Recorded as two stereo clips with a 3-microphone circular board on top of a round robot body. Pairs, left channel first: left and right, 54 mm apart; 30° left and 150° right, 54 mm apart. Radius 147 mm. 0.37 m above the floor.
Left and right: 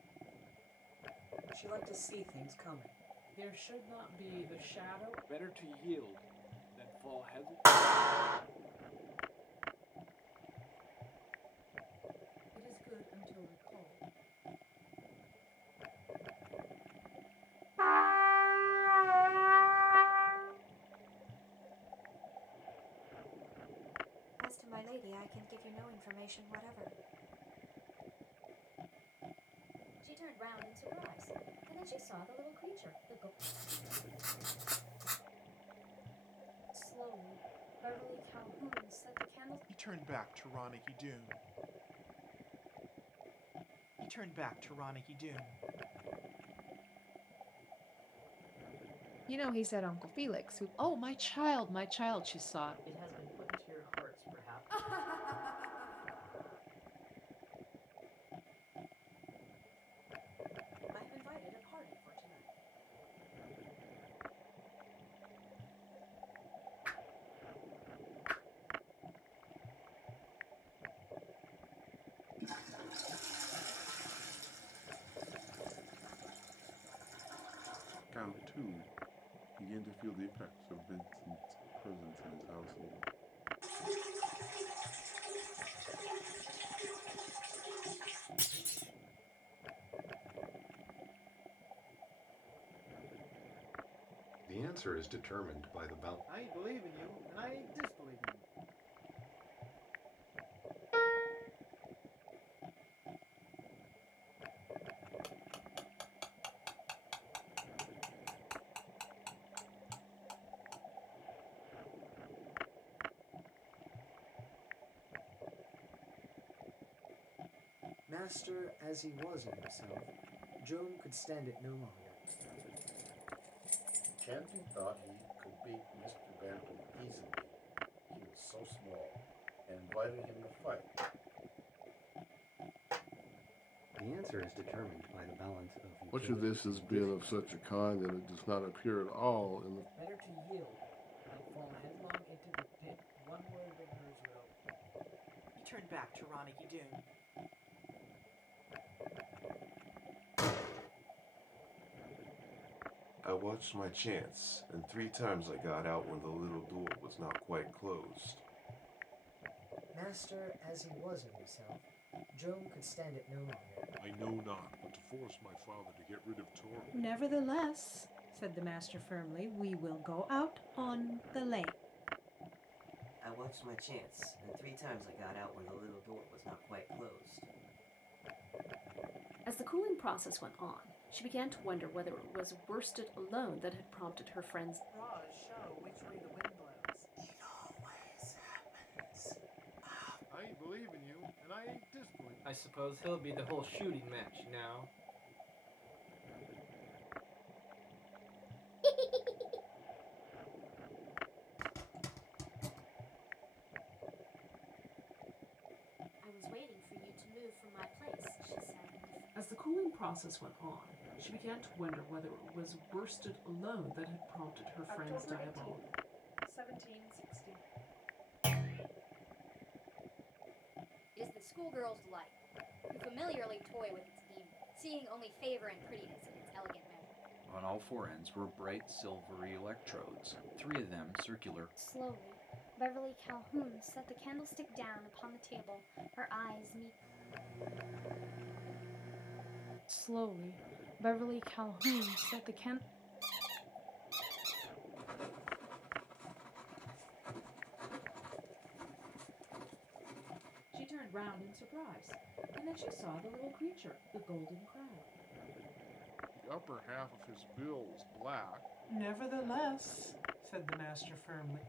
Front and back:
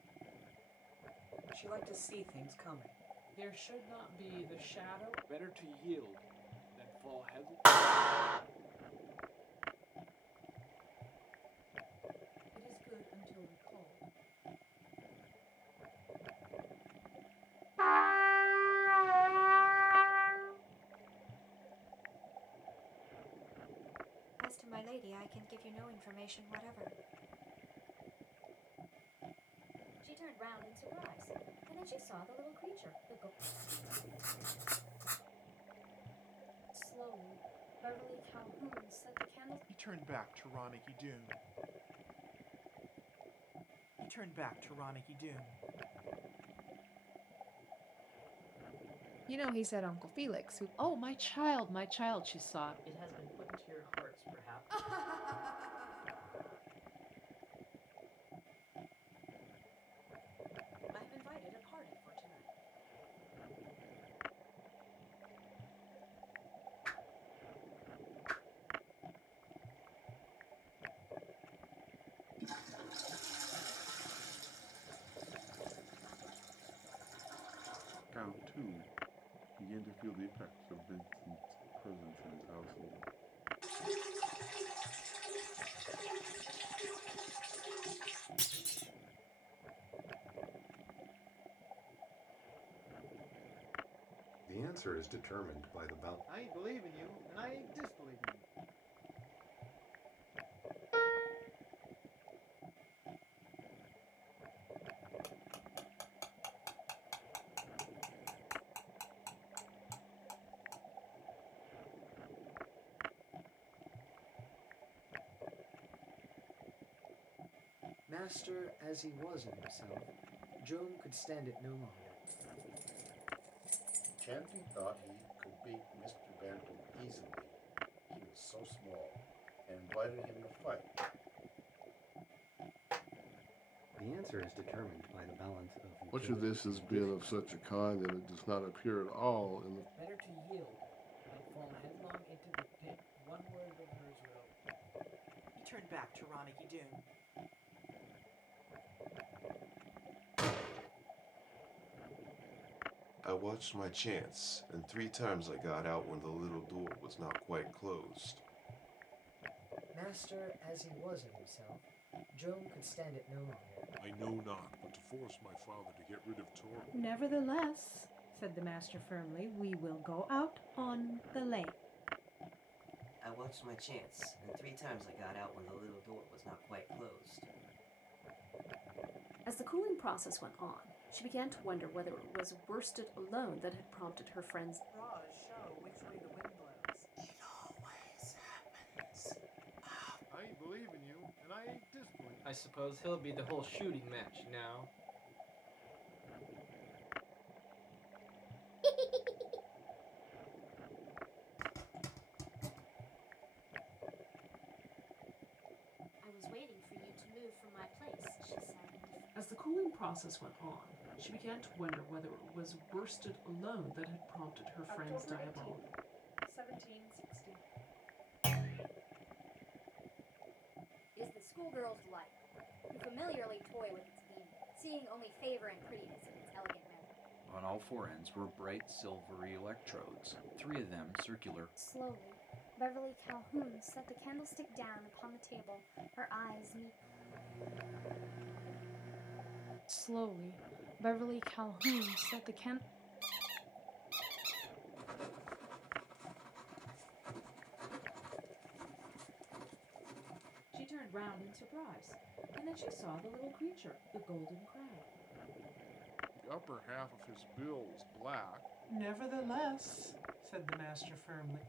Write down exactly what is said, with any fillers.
She liked to see things coming. There should not be the shadow. Better to yield than fall headlong. It is good until recalled. As to my lady, I can give you no information whatever. She turned round in surprise, and then she saw the little creature, the book. Slowly, Beverly Calhoun set the candle. He turned back to Ronaghy Doon. He turned back to Ronaghy Doon. You know, he said Uncle Felix, who, oh, my child, my child, she sobbed. It has been put into your hearts, perhaps. I have invited a party for tonight. Count two began to feel the effects of Vincent's presence in his household. The answer is determined by the balance. I believe in you, and I disbelieve in you. Master as he was in himself, Joan could stand it no longer. Champion thought he could beat Mister Bantam easily. He was so small, and invited him to fight. The answer is determined by the balance of... Much of this has been of such a kind that it does not appear at all in the... Better to yield than fall headlong into the pit. One word of hers will. He turned back to Ronaghy Doon. I watched my chance, and three times I got out when the little door was not quite closed. Master as he was in himself, Joan could stand it no longer. I know not but to force my father to get rid of Toril. Nevertheless, said the master firmly, we will go out on the lake. I watched my chance, and three times I got out when the little door was not quite closed. As the cooling process went on, she began to wonder whether it was worsted alone that had prompted her friend's bras show which way the wind blows. It always happens. I believe in you, and I disbelieve. I suppose he'll be the whole shooting match now. I was waiting for you to move from my place, she said. As the cooling process went on, she began to wonder whether it was worsted alone that had prompted her friend's diabolical. seventeen sixty. Is the schoolgirl's delight, who familiarly toy with its demon, seeing only favor and prettiness in its elegant measure. On all four ends were bright silvery electrodes, three of them circular. Slowly, Beverly Calhoun set the candlestick down upon the table, her eyes meet. Slowly, Beverly Calhoun set the can... She turned round in surprise, and then she saw the little creature, the golden crab. The upper half of his bill was black. Nevertheless, said the master firmly.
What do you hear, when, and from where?
1.5 s a woman speaking: 95° right, 2.5 m
3.4 s a woman speaking: 45° right, 3 m
5.3 s a man speaking: 145° left, 1.1 m
7.7 s a clap: 85° right, 1.7 m
12.5 s a woman speaking: 35° right, 2.5 m
17.8 s a trumpet: 75° right, 1.5 m
24.4 s a woman speaking: 70° right, 1.9 m
30.0 s a woman speaking: 100° right, 1.9 m
33.4 s writing: 5° right, 2 m
36.7 s a woman speaking: 105° right, 2.0 m
39.7 s a man speaking: 145° right, 0.8 m
44.0 s a man speaking: 30° left, 0.9 m
49.3 s a woman speaking: 135° left, 0.8 m
50.8 s a woman speaking: 40° left, 0.8 m
52.9 s a man speaking: 65° right, 2.5 m
54.7 s laughter: 135° left, 1.3 m
60.9 s a woman speaking: 70° right, 2.5 m
66.8 s a whoosh: 40° right, 1.3 m
72.4 s a toilet flushing: 120° right, 1.3 m
78.1 s a man speaking: 175° right, 1.0 m
83.6 s dripping: 45° right, 0.8 m
88.4 s a clunk: 50° right, 3 m
94.5 s a man speaking: 25° left, 1.6 m
96.3 s a man speaking: 85° right, 1.3 m
100.9 s a piano: 45° left, 1.2 m
105.2 s cutlery clinking: 15° left, 1.2 m
118.1 s a man speaking: 95° right, 1.5 m
122.3 s keys jangling: 150° left, 1.2 m
124.2 s a man speaking: 45° right, 2.5 m
131.0 s a clap: 95° right, 2 m
134.0 s a man speaking: 110° right, 1.2 m
136.1 s a man speaking: 70° left, 0.8 m
140.0 s a man speaking: 105° right, 1.9 m
145.6 s a man speaking: 125° right, 1.5 m
150.4 s a gunshot: 105° left, 0.8 m
153.2 s a man speaking: 60° right, 1.5 m
159.9 s a man speaking: 95° right, 2.5 m
164.0 s a man speaking: 45° right, 0.8 m
166.9 s a woman speaking: 10° left, 0.9 m
173.2 s a man speaking: 60° right, 3 m
179.5 s a woman speaking: 45° left, 1.1 m
184.9 s a woman speaking: 50° left, 1.8 m
187.2 s whispering: 60° right, 3 m
190.3 s a man speaking: 60° left, 1.0 m
192.4 s a man speaking: 40° right, 1.8 m
198.8 s a giggle: 140° left, 1.7 m
201.6 s a zipper: 55° left, 1.6 m
206.2 s a woman speaking: 40° right, 3 m
209.3 s a woman speaking: 40° right, 3 m
214.9 s a woman speaking: 75° left, 1.5 m
218.4 s a clunk: 30° right, 1.8 m
221.2 s a woman speaking: 5° left, 1.7 m
227.5 s a man speaking: 125° right, 1.1 m
231.8 s a woman speaking: 30° left, 1.4 m
237.0 s a microwave: 100° right, 2.5 m
239.9 s a woman speaking: 95° right, 0.8 m
241.8 s a squeak: 85° right, 1.2 m
245.0 s writing: 95° left, 1.5 m
250.7 s a woman speaking: 45° right, 1.6 m
256.4 s a man speaking: 40° right, 0.8 m
258.9 s a woman speaking: 145° left, 1.7 m